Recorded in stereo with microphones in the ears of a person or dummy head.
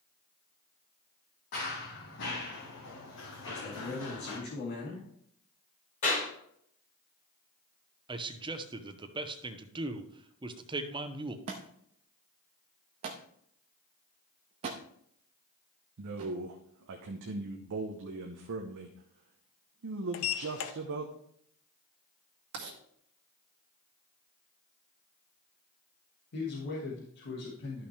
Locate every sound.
1.5 s running footsteps: 40° left (ahead or behind), 2 m; by 4.4 s 65° left (ahead or behind), 3.5 m
3.5 s a man speaking: 50° left (ahead or behind), 2 m
6.0 s a clap: 40° left (ahead or behind), 5.5 m
8.1 s a man speaking: 20° right (ahead or behind), 1.0 m
11.5 s a thud: 25° right (ahead or behind), 0.8 m
16.0 s a man speaking: 60° right (ahead or behind), 0.9 m
20.1 s a sliding door: 75° left (ahead or behind), 0.9 m
22.5 s writing: 75° right (ahead or behind), 2 m
26.3 s a man speaking: 55° left (ahead or behind), 1.9 m